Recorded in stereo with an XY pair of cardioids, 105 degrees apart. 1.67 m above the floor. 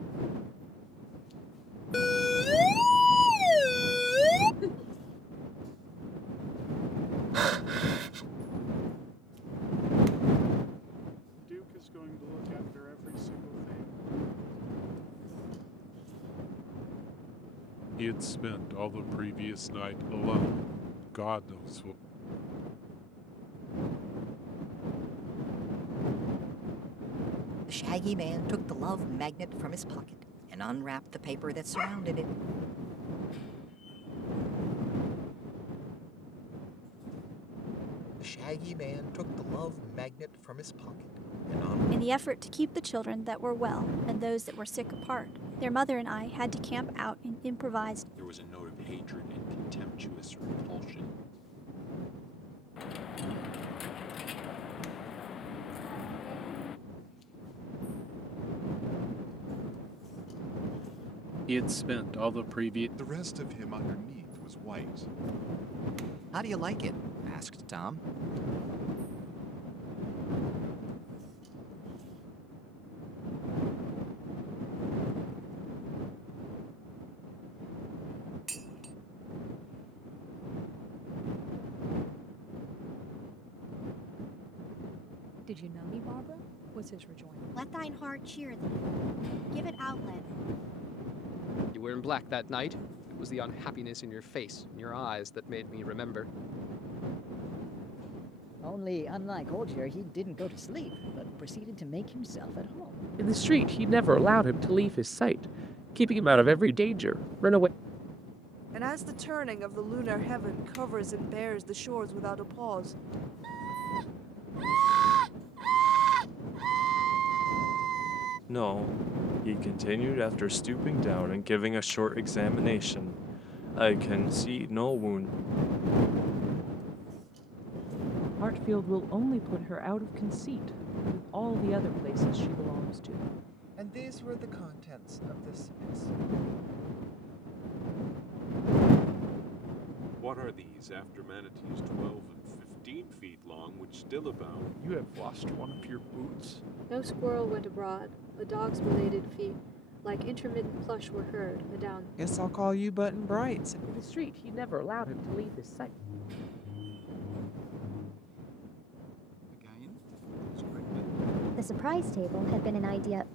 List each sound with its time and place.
1.9 s a siren: 25° left; by 4.5 s 10° left
4.6 s a giggle: 60° left
7.3 s breathing: 60° right
11.4 s a man speaking: 15° right
18.0 s a man speaking: 40° left
27.7 s a man speaking: 50° right
31.7 s a dog barking: 40° left
38.2 s a man speaking: 55° left
41.9 s a woman speaking: 15° right
48.2 s a man speaking: 25° left
52.8 s a dropped coin: 55° left
61.5 s a man speaking: 20° right
63.0 s a man speaking: 40° right
66.3 s a man speaking: 40° right
78.5 s dishes clattering: 20° right
85.5 s a woman speaking: 55° right
87.5 s a woman speaking: 10° left
91.7 s a man speaking: 60° left
98.6 s a man speaking: 15° left
103.2 s a woman speaking: 15° right
108.7 s a woman speaking: 65° right
113.4 s a scream: 65° right
118.5 s a man speaking: 30° left
128.4 s a woman speaking: 10° right
133.8 s a woman speaking: 40° right
140.2 s a man speaking: 55° right
144.8 s a man speaking: 50° right
146.9 s a woman speaking: 40° right
152.2 s a woman speaking: 20° left
153.9 s a woman speaking: 50° left
156.0 s a whoosh: 70° left
159.5 s a man speaking: 45° right
161.6 s a woman speaking: 50° right